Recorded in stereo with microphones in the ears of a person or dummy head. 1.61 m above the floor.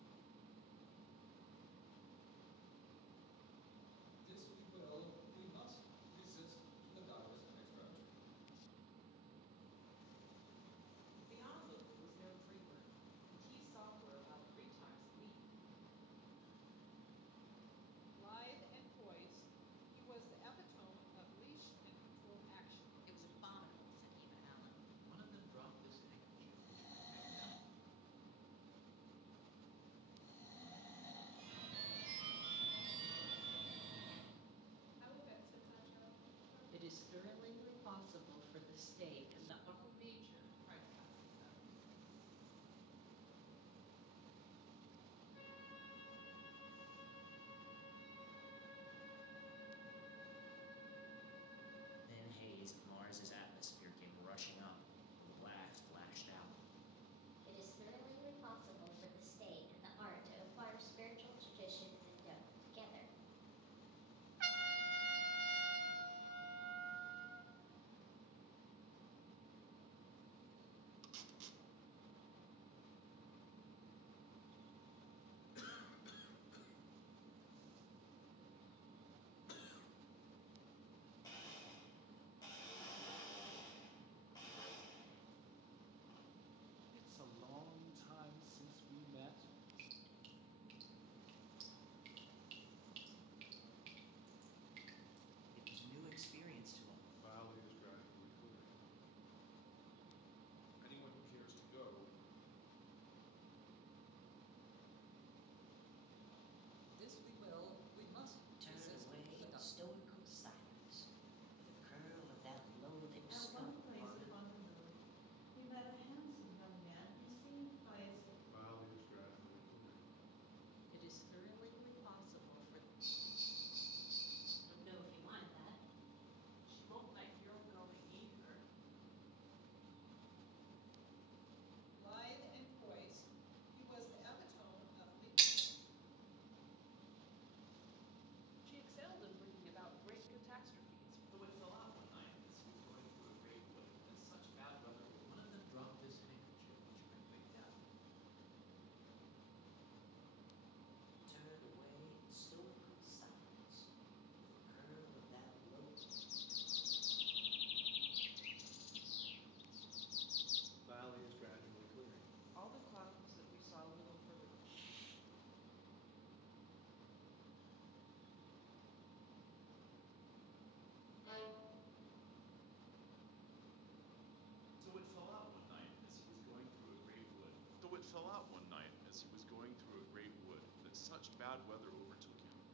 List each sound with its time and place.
4.2 s a man speaking: 50° left (ahead or behind), 3.5 m
11.2 s a woman speaking: 5° left (ahead or behind), 3 m
18.2 s a woman speaking: 15° left (ahead or behind), 1.2 m
23.1 s a woman speaking: 60° left (ahead or behind), 1.1 m
25.1 s a man speaking: 60° right (ahead or behind), 1.2 m
26.6 s snoring: 15° left (ahead or behind), 0.8 m
31.3 s a phone ringing: 35° right (ahead or behind), 1.1 m
35.0 s a woman speaking: 85° left, 4 m
36.7 s a woman speaking: 75° right (ahead or behind), 1.2 m
39.8 s a woman speaking: 45° right (ahead or behind), 2.5 m
45.3 s a flute: 60° left (ahead or behind), 2.0 m
52.1 s a man speaking: 70° left (ahead or behind), 0.9 m
57.4 s a woman speaking: 15° right (ahead or behind), 1.2 m
64.4 s a trumpet: 60° right (ahead or behind), 1.0 m
71.0 s tape being pulled: 75° right (ahead or behind), 0.9 m
75.5 s a cough: 65° left (ahead or behind), 1.4 m
81.2 s a blender: 20° left (ahead or behind), 1.3 m
86.9 s a man speaking: 25° right (ahead or behind), 0.5 m
89.8 s dripping: 35° right (ahead or behind), 1.1 m
95.5 s a man speaking: 40° right (ahead or behind), 0.9 m
97.1 s a man speaking: 25° left (ahead or behind), 0.6 m
100.8 s a man speaking: 50° left (ahead or behind), 0.9 m
107.0 s a man speaking: 65° right (ahead or behind), 1.0 m
108.6 s a woman speaking: 5° right (ahead or behind), 1.4 m
113.3 s a woman speaking: 40° left (ahead or behind), 3 m
118.4 s a man speaking: 50° left (ahead or behind), 0.7 m
120.9 s a woman speaking: 70° left (ahead or behind), 1.1 m
123.0 s a bell: 25° left (ahead or behind), 1.8 m
124.6 s a woman speaking: 40° right (ahead or behind), 3 m
126.7 s a woman speaking: 25° left (ahead or behind), 3 m
132.0 s a woman speaking: 85° left, 3.5 m
135.4 s breaking glass: 30° right (ahead or behind), 0.9 m
138.7 s a woman speaking: 5° right (ahead or behind), 1.0 m
141.3 s a man speaking: 15° left (ahead or behind), 3 m
145.2 s a man speaking: 80° left, 2 m
151.3 s a woman speaking: 25° left (ahead or behind), 1.4 m
156.0 s a bird: 40° left (ahead or behind), 0.6 m
160.8 s a man speaking: 20° right (ahead or behind), 0.7 m
162.6 s a woman speaking: 10° left (ahead or behind), 0.8 m
164.6 s a hiss: 35° right (ahead or behind), 1.7 m
171.2 s a violin: 20° left (ahead or behind), 0.9 m
174.8 s a man speaking: 55° right (ahead or behind), 1.1 m
177.8 s a man speaking: 75° right (ahead or behind), 0.5 m